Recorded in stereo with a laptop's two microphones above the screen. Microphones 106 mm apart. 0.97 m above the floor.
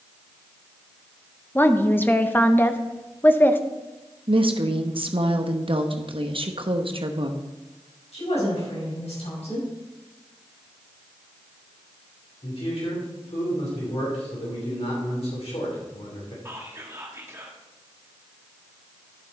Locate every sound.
1.6 s a woman speaking: 20° left (ahead or behind), 0.6 m
4.3 s a woman speaking: 55° right (ahead or behind), 0.9 m
8.1 s a woman speaking: 85° left, 5 m
12.4 s a man speaking: 80° left, 3 m
16.4 s whispering: 25° right (ahead or behind), 1.8 m